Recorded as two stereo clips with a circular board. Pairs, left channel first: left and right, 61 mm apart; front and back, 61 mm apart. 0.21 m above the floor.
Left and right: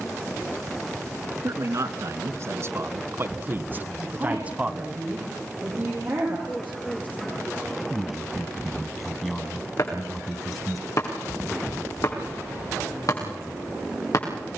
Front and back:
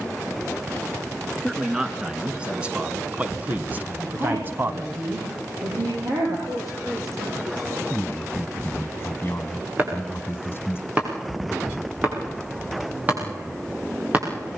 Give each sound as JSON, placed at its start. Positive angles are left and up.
{"t": 1.4, "sound": "a man speaking", "azimuth_deg": -100, "distance_m": 2.5}
{"t": 4.0, "sound": "a woman speaking", "azimuth_deg": -150, "distance_m": 9.5}
{"t": 6.5, "sound": "a woman speaking", "azimuth_deg": 155, "distance_m": 6.0}
{"t": 7.9, "sound": "a man speaking", "azimuth_deg": 0, "distance_m": 2.0}
{"t": 9.8, "sound": "chopping", "azimuth_deg": 120, "distance_m": 7.5}